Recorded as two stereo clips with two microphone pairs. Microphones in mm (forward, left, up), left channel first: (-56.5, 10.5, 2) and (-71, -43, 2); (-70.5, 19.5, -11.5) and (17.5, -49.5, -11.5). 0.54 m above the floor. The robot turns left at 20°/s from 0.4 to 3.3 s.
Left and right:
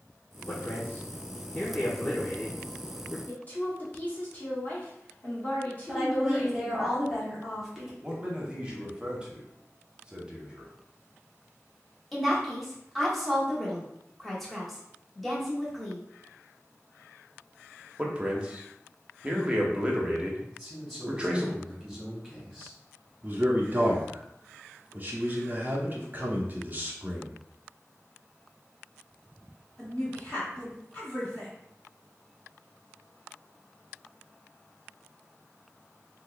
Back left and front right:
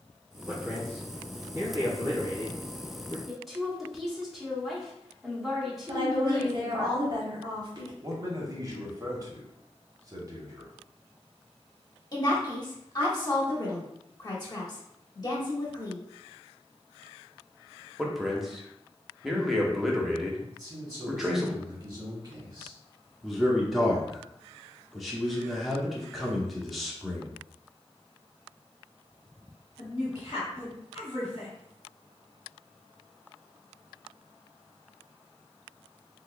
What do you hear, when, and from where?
0.5 s a man speaking: 45° left, 1.8 m; by 3.2 s 10° right, 1.8 m
3.3 s a woman speaking: 50° left, 1.2 m
5.9 s a woman speaking: 25° right, 1.0 m
8.0 s a man speaking: 55° right, 0.8 m
12.1 s a woman speaking: 170° left, 1.1 m
18.0 s a man speaking: 125° right, 0.7 m
20.5 s a man speaking: 10° right, 1.4 m
23.2 s a man speaking: 130° right, 0.9 m
29.8 s a woman speaking: 145° left, 1.3 m